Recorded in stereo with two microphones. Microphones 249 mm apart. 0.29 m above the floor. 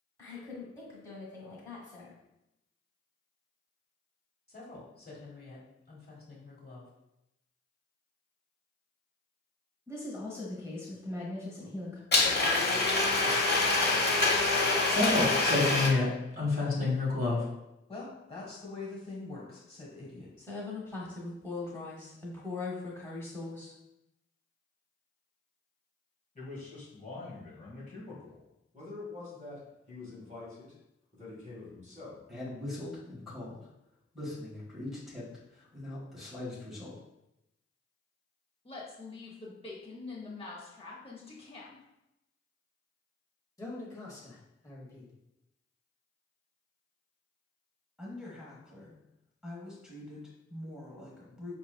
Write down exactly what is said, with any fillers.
I couldn't think of doing anything like that, sir. Several, said Henriette, unfastening her glove. This is also the case with the magnificent helico- Several, said Henriette, unfastening her glove. Well, that's the way the thing works, said Idiot. Serve on a platter with boiled rice and pour over a curry sauce. It was just lying there in the cubicle. Whether it was that he was invited or that he came of himself. Anne whistled and called, listening after each attempt without the slightest result. Let's leave the bacon in the mousetrap and decamp. Donde Costa, I repeat. Under Hackler, I was treated more like a brute.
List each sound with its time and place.
0.2 s a woman speaking: 15° left (ahead or behind), 1.5 m
4.5 s a woman speaking: 40° left (ahead or behind), 1.2 m
9.9 s a woman speaking: 10° right (ahead or behind), 1.4 m
12.1 s a blender: 40° left (ahead or behind), 0.8 m
14.9 s a woman speaking: 35° right (ahead or behind), 1.6 m
17.9 s a woman speaking: 25° left (ahead or behind), 1.6 m
20.4 s a woman speaking: 10° left (ahead or behind), 1.1 m
26.4 s a man speaking: 30° left (ahead or behind), 1.4 m
28.7 s a man speaking: 30° right (ahead or behind), 1.7 m
32.3 s a man speaking: centre (ahead or behind), 1.8 m
38.6 s a woman speaking: 20° left (ahead or behind), 0.9 m
43.6 s a man speaking: 15° left (ahead or behind), 1.0 m
48.0 s a woman speaking: 5° right (ahead or behind), 1.3 m